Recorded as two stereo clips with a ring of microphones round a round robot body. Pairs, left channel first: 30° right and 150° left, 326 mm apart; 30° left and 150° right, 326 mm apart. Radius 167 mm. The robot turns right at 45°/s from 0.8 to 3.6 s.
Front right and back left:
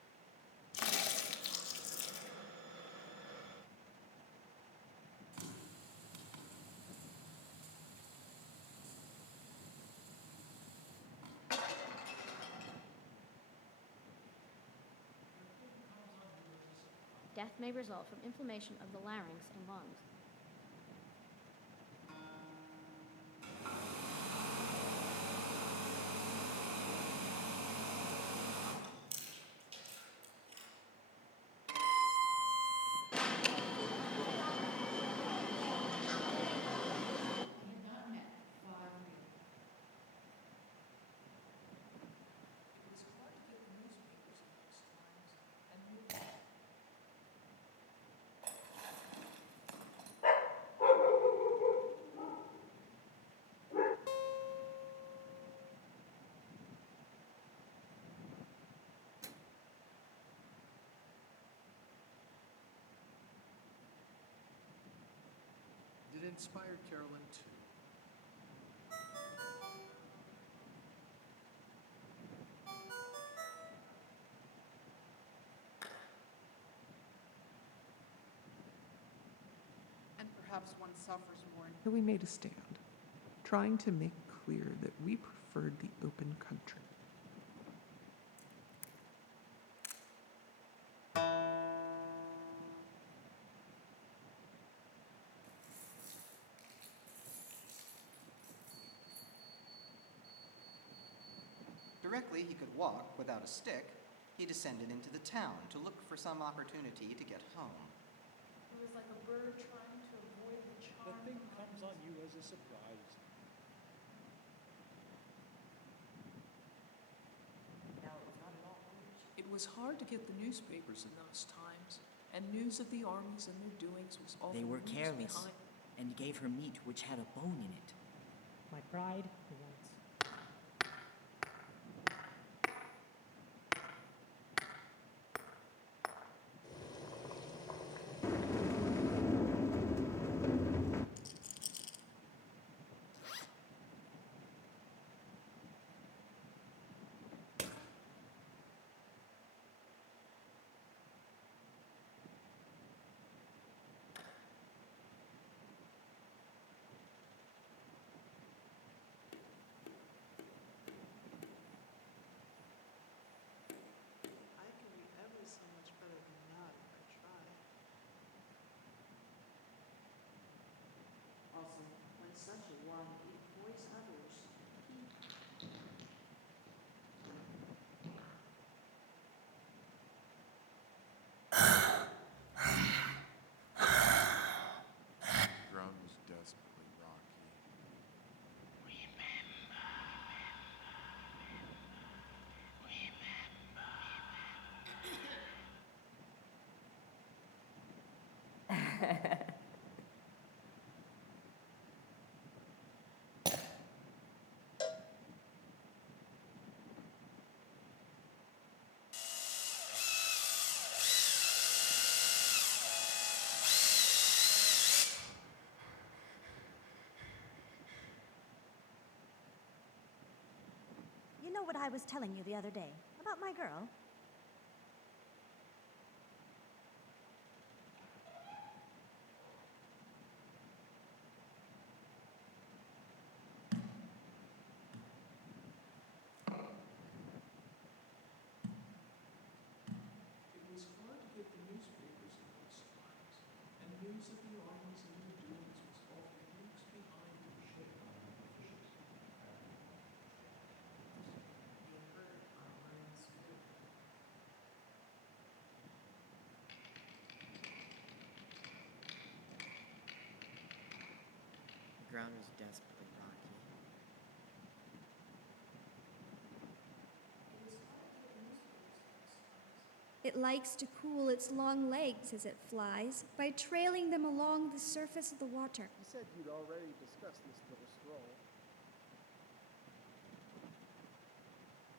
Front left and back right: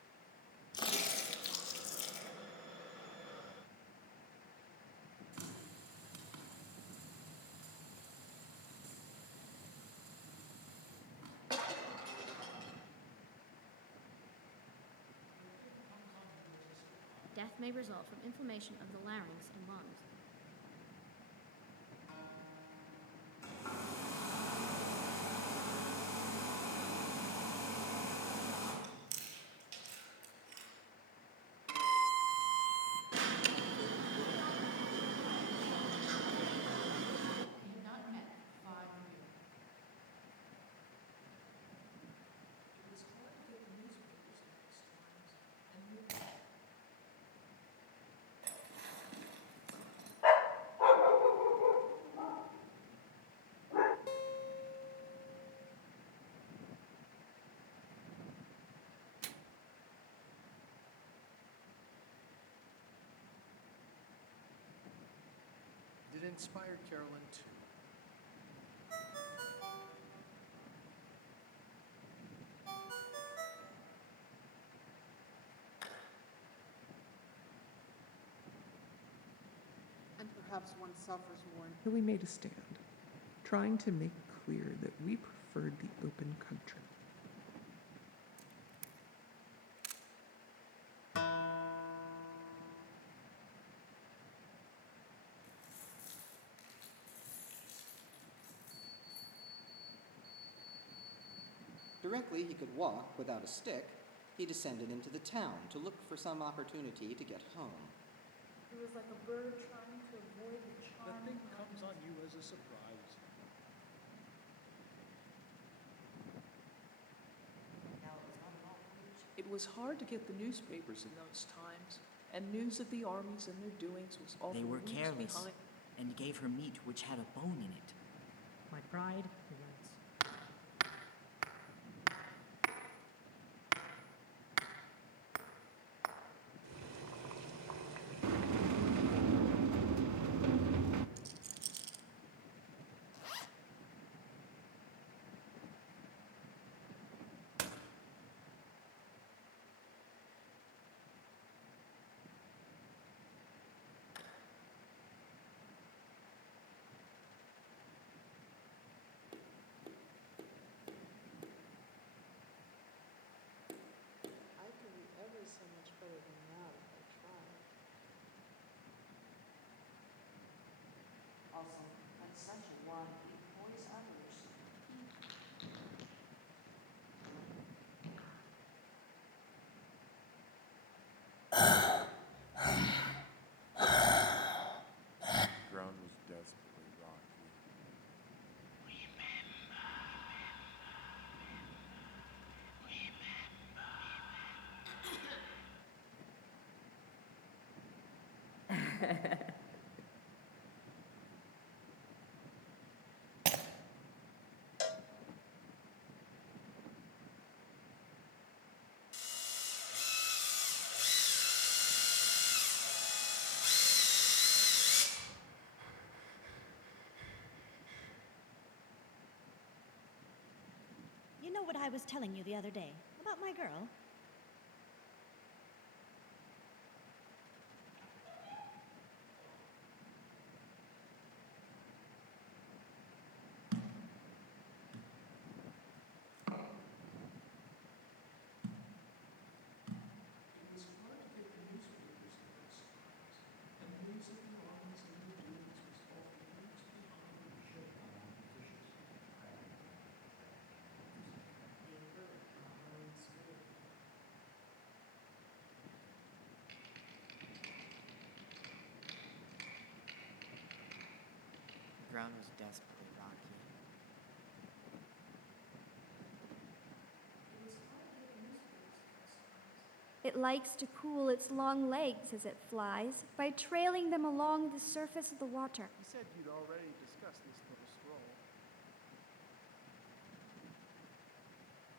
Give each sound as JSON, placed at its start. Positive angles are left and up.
{"t": 0.7, "sound": "a crack", "azimuth_deg": -45, "distance_m": 3.0}
{"t": 5.3, "sound": "a running tap", "azimuth_deg": 160, "distance_m": 5.5}
{"t": 11.5, "sound": "breaking glass", "azimuth_deg": -70, "distance_m": 8.0}
{"t": 15.4, "sound": "a man speaking", "azimuth_deg": -155, "distance_m": 7.0}
{"t": 17.4, "sound": "a woman speaking", "azimuth_deg": -115, "distance_m": 1.3}
{"t": 22.1, "sound": "a guitar", "azimuth_deg": 60, "distance_m": 7.5}
{"t": 23.4, "sound": "a hair dryer", "azimuth_deg": 110, "distance_m": 6.5}
{"t": 28.8, "sound": "chewing", "azimuth_deg": -135, "distance_m": 6.0}
{"t": 31.7, "sound": "a violin", "azimuth_deg": 170, "distance_m": 3.0}
{"t": 33.1, "sound": "an alarm", "azimuth_deg": -115, "distance_m": 1.7}
{"t": 37.6, "sound": "a woman speaking", "azimuth_deg": -140, "distance_m": 7.0}
{"t": 42.7, "sound": "a woman speaking", "azimuth_deg": -20, "distance_m": 6.5}
{"t": 46.1, "sound": "breaking glass", "azimuth_deg": 175, "distance_m": 6.0}
{"t": 48.4, "sound": "dishes clattering", "azimuth_deg": 150, "distance_m": 3.5}
{"t": 50.2, "sound": "a dog barking", "azimuth_deg": 35, "distance_m": 0.7}
{"t": 54.1, "sound": "a guitar", "azimuth_deg": -30, "distance_m": 0.8}
{"t": 59.2, "sound": "a microwave", "azimuth_deg": -130, "distance_m": 0.5}
{"t": 66.1, "sound": "a man speaking", "azimuth_deg": -175, "distance_m": 1.3}
{"t": 68.9, "sound": "a ringtone", "azimuth_deg": -175, "distance_m": 3.5}
{"t": 75.8, "sound": "a clap", "azimuth_deg": 50, "distance_m": 7.5}
{"t": 80.2, "sound": "a woman speaking", "azimuth_deg": -50, "distance_m": 1.8}
{"t": 81.8, "sound": "a woman speaking", "azimuth_deg": -15, "distance_m": 0.5}
{"t": 88.4, "sound": "a camera shutter", "azimuth_deg": -115, "distance_m": 1.9}
{"t": 91.2, "sound": "a guitar", "azimuth_deg": -20, "distance_m": 1.1}
{"t": 95.4, "sound": "keys jangling", "azimuth_deg": 85, "distance_m": 8.5}
{"t": 98.7, "sound": "an alarm clock", "azimuth_deg": 160, "distance_m": 5.0}
{"t": 102.0, "sound": "a man speaking", "azimuth_deg": 135, "distance_m": 1.5}
{"t": 108.7, "sound": "a woman speaking", "azimuth_deg": -55, "distance_m": 3.0}
{"t": 111.0, "sound": "a man speaking", "azimuth_deg": 85, "distance_m": 1.4}
{"t": 118.0, "sound": "a man speaking", "azimuth_deg": 65, "distance_m": 5.0}
{"t": 119.4, "sound": "a woman speaking", "azimuth_deg": -55, "distance_m": 1.6}
{"t": 124.5, "sound": "a man speaking", "azimuth_deg": 10, "distance_m": 1.2}
{"t": 128.7, "sound": "a man speaking", "azimuth_deg": 25, "distance_m": 0.7}
{"t": 130.2, "sound": "hammering", "azimuth_deg": -120, "distance_m": 1.6}
{"t": 136.6, "sound": "boiling", "azimuth_deg": -110, "distance_m": 2.5}
{"t": 138.2, "sound": "a sliding door", "azimuth_deg": -110, "distance_m": 1.0}
{"t": 141.2, "sound": "a rattle", "azimuth_deg": -95, "distance_m": 1.1}
{"t": 143.1, "sound": "a zipper", "azimuth_deg": 25, "distance_m": 0.9}
{"t": 147.6, "sound": "a door slam", "azimuth_deg": -140, "distance_m": 2.5}
{"t": 154.2, "sound": "a clap", "azimuth_deg": 40, "distance_m": 7.5}
{"t": 159.3, "sound": "tapping", "azimuth_deg": -75, "distance_m": 2.5}
{"t": 164.6, "sound": "a woman speaking", "azimuth_deg": -75, "distance_m": 2.5}
{"t": 171.5, "sound": "a woman speaking", "azimuth_deg": 25, "distance_m": 2.5}
{"t": 175.1, "sound": "a crack", "azimuth_deg": 75, "distance_m": 7.5}
{"t": 181.5, "sound": "a gasp", "azimuth_deg": 105, "distance_m": 0.9}
{"t": 185.6, "sound": "a man speaking", "azimuth_deg": -55, "distance_m": 1.0}
{"t": 188.4, "sound": "whispering", "azimuth_deg": -5, "distance_m": 0.9}
{"t": 194.8, "sound": "throat clearing", "azimuth_deg": 80, "distance_m": 3.0}
{"t": 198.7, "sound": "laughter", "azimuth_deg": -20, "distance_m": 0.7}
{"t": 203.4, "sound": "breaking glass", "azimuth_deg": -135, "distance_m": 1.5}
{"t": 204.8, "sound": "a cowbell", "azimuth_deg": 45, "distance_m": 0.6}
{"t": 209.1, "sound": "a drill", "azimuth_deg": -25, "distance_m": 4.0}
{"t": 215.2, "sound": "breathing", "azimuth_deg": 180, "distance_m": 4.0}
{"t": 221.4, "sound": "a woman speaking", "azimuth_deg": 35, "distance_m": 0.7}
{"t": 228.0, "sound": "a squeak", "azimuth_deg": 140, "distance_m": 9.0}
{"t": 233.7, "sound": "a thud", "azimuth_deg": 170, "distance_m": 3.5}
{"t": 240.5, "sound": "a woman speaking", "azimuth_deg": 60, "distance_m": 9.5}
{"t": 247.5, "sound": "a man speaking", "azimuth_deg": 125, "distance_m": 9.0}
{"t": 251.8, "sound": "a woman speaking", "azimuth_deg": -75, "distance_m": 8.0}
{"t": 256.7, "sound": "typing on a keyboard", "azimuth_deg": -90, "distance_m": 5.0}
{"t": 262.0, "sound": "a man speaking", "azimuth_deg": -165, "distance_m": 1.1}
{"t": 267.5, "sound": "a woman speaking", "azimuth_deg": 155, "distance_m": 9.0}
{"t": 270.2, "sound": "a woman speaking", "azimuth_deg": 130, "distance_m": 0.6}
{"t": 276.0, "sound": "a man speaking", "azimuth_deg": -135, "distance_m": 1.2}